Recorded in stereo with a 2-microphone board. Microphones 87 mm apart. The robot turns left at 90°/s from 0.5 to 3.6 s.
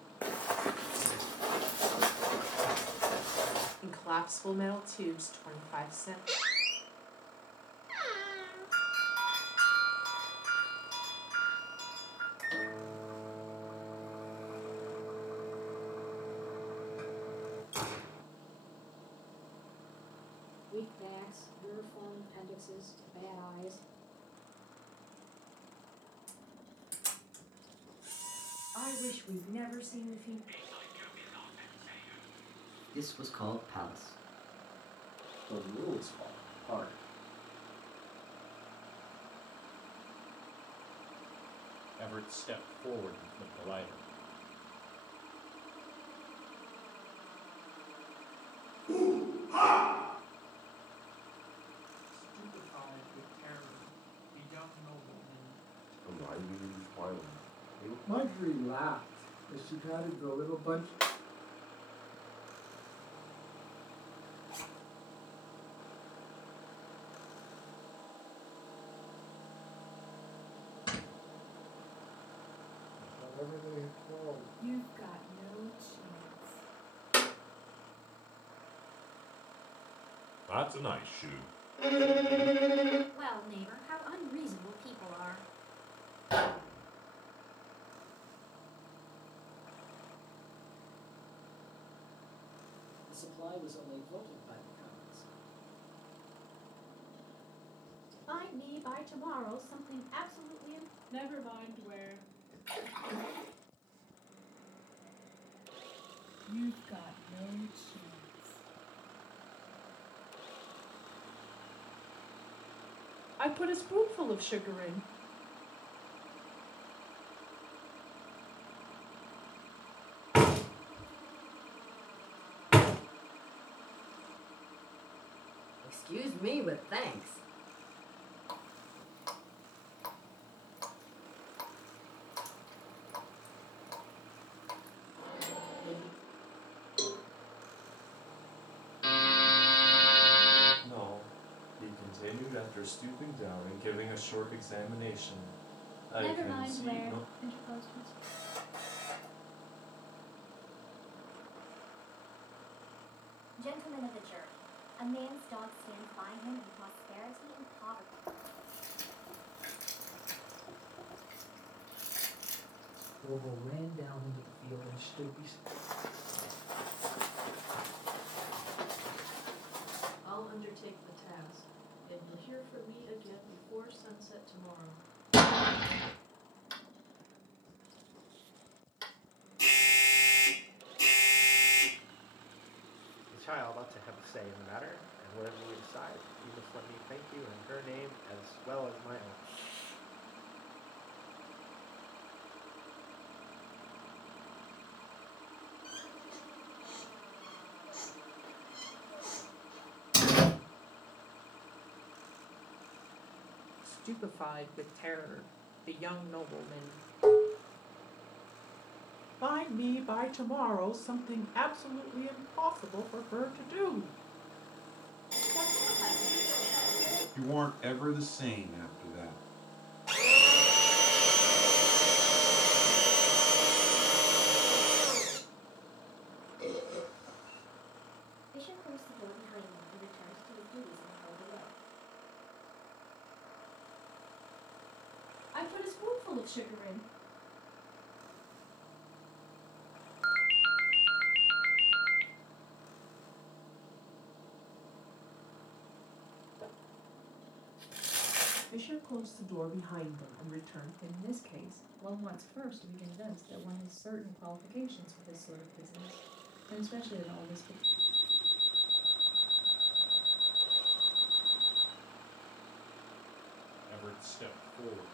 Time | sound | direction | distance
0.2 | running footsteps | 20° left (ahead or behind) | 0.8 m
3.8 | a woman speaking | 25° left (ahead or behind) | 0.9 m
6.3 | a squeak | 5° right (ahead or behind) | 0.8 m
8.7 | a doorbell | 55° left (ahead or behind) | 3 m
12.4 | a microwave | 5° left (ahead or behind) | 1.4 m
17.7 | a gunshot | 25° right (ahead or behind) | 0.5 m
20.7 | a woman speaking | 70° left (ahead or behind) | 2.5 m
26.3 | a camera shutter | 50° left (ahead or behind) | 3 m
28.7 | a woman speaking | 25° left (ahead or behind) | 1.9 m
30.5 | whispering | 25° right (ahead or behind) | 0.9 m
32.9 | a man speaking | 35° right (ahead or behind) | 1.4 m
35.5 | a man speaking | 60° left (ahead or behind) | 2 m
42.0 | a man speaking | 15° left (ahead or behind) | 1.4 m
48.9 | a shout | 30° left (ahead or behind) | 1.4 m
52.1 | a woman speaking | 60° left (ahead or behind) | 3.5 m
56.0 | a man speaking | 40° left (ahead or behind) | 1.3 m
58.1 | a man speaking | 50° left (ahead or behind) | 1.9 m
61.0 | breaking glass | 10° left (ahead or behind) | 0.7 m
64.5 | a zipper | 80° left | 3 m
70.9 | snoring | 70° left (ahead or behind) | 2.5 m
73.0 | a man speaking | 60° left (ahead or behind) | 2 m
74.6 | a woman speaking | 20° left (ahead or behind) | 1.1 m
77.1 | a clap | 20° left (ahead or behind) | 0.6 m
80.5 | a man speaking | 20° right (ahead or behind) | 0.8 m
81.8 | a violin | 35° left (ahead or behind) | 1.2 m
83.1 | a woman speaking | centre (ahead or behind) | 1.3 m
86.3 | knocking | 70° left (ahead or behind) | 2.0 m
93.1 | a man speaking | 55° left (ahead or behind) | 3 m
98.3 | a woman speaking | 45° left (ahead or behind) | 1.0 m
101.1 | a woman speaking | 20° left (ahead or behind) | 1.4 m
102.7 | a splash | 25° left (ahead or behind) | 1.3 m
106.5 | a woman speaking | 15° right (ahead or behind) | 1.7 m
113.4 | a woman speaking | 20° right (ahead or behind) | 0.9 m
120.3 | a door slam | 5° left (ahead or behind) | 1.8 m
125.8 | a woman speaking | 10° right (ahead or behind) | 1.4 m
128.5 | a running tap | 45° left (ahead or behind) | 0.8 m
135.2 | a microwave | 45° left (ahead or behind) | 3 m
137.0 | a cowbell | 60° right (ahead or behind) | 0.7 m
139.0 | a buzzer | 50° left (ahead or behind) | 2 m
140.8 | a man speaking | 40° left (ahead or behind) | 3 m
146.2 | a woman speaking | 70° left (ahead or behind) | 3 m
148.2 | a camera shutter | 85° left | 3 m
153.6 | a woman speaking | 10° left (ahead or behind) | 1.7 m
158.1 | chewing | 35° left (ahead or behind) | 1.3 m
163.2 | a man speaking | 75° left (ahead or behind) | 4 m
165.7 | running footsteps | 25° left (ahead or behind) | 0.7 m
170.2 | a woman speaking | 70° left (ahead or behind) | 3.5 m
175.3 | an explosion | 65° left (ahead or behind) | 1.1 m
176.7 | tapping | 50° left (ahead or behind) | 1.6 m
179.6 | an alarm | 55° left (ahead or behind) | 1.9 m
183.3 | a man speaking | 15° left (ahead or behind) | 0.9 m
189.4 | a hiss | 55° left (ahead or behind) | 1.8 m
195.8 | a squeak | 85° left | 3 m
200.1 | a door slam | 60° left (ahead or behind) | 3.5 m
203.8 | a woman speaking | 25° left (ahead or behind) | 0.8 m
207.2 | dishes clattering | 5° right (ahead or behind) | 0.5 m
209.4 | a woman speaking | 35° left (ahead or behind) | 0.9 m
215.3 | a bell | 15° left (ahead or behind) | 0.7 m
217.3 | a man speaking | 10° left (ahead or behind) | 1.9 m
220.1 | a blender | 5° left (ahead or behind) | 1.4 m
226.6 | a bird | 60° left (ahead or behind) | 3 m
228.5 | a woman speaking | 55° left (ahead or behind) | 2.5 m
235.5 | a woman speaking | 40° left (ahead or behind) | 2.5 m
240.2 | a ringtone | centre (ahead or behind) | 0.5 m
246.6 | crumpling | 15° right (ahead or behind) | 1.5 m
248.7 | a woman speaking | 50° left (ahead or behind) | 2.5 m
251.0 | a woman speaking | 15° right (ahead or behind) | 1.3 m
257.8 | an alarm clock | 10° right (ahead or behind) | 1.2 m
263.9 | a man speaking | 25° left (ahead or behind) | 1.2 m